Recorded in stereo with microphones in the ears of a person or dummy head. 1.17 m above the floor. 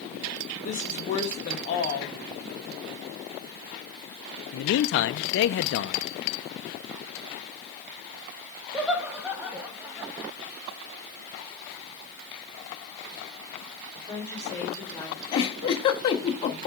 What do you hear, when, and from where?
0.6 s a woman speaking: 35° left (ahead or behind), 1.2 m
4.5 s a man speaking: 55° left (ahead or behind), 0.5 m
8.7 s laughter: 10° right (ahead or behind), 0.8 m
13.9 s a woman speaking: 15° left (ahead or behind), 3.5 m
15.3 s a giggle: 25° left (ahead or behind), 0.9 m